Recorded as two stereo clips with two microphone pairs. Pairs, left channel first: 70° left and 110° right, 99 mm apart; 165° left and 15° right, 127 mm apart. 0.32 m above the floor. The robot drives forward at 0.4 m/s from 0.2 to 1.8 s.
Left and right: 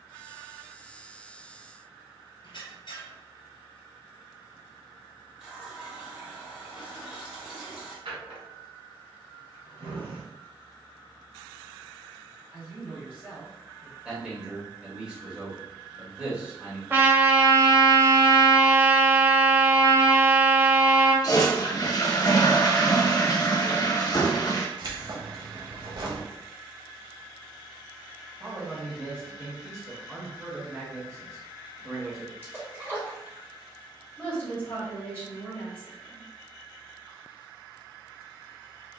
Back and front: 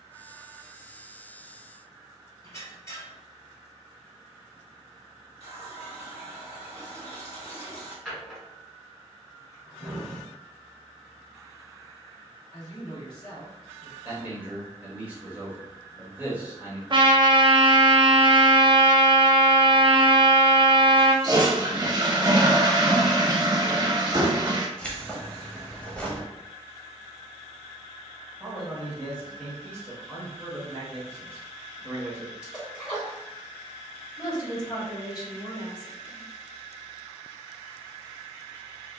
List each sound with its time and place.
2.4 s a squeak: 95° left, 1.1 m
5.4 s a running tap: 170° left, 1.4 m
8.1 s a drawer: 110° right, 1.3 m
12.5 s a man speaking: 175° right, 1.8 m
14.1 s a man speaking: 45° right, 0.9 m
16.9 s a trumpet: 50° right, 0.5 m
21.2 s a toilet flushing: 35° left, 0.6 m
24.8 s keys jangling: 120° right, 0.8 m
28.4 s a man speaking: 135° right, 1.4 m
32.4 s a splash: 85° right, 1.6 m
34.2 s a woman speaking: 135° left, 1.3 m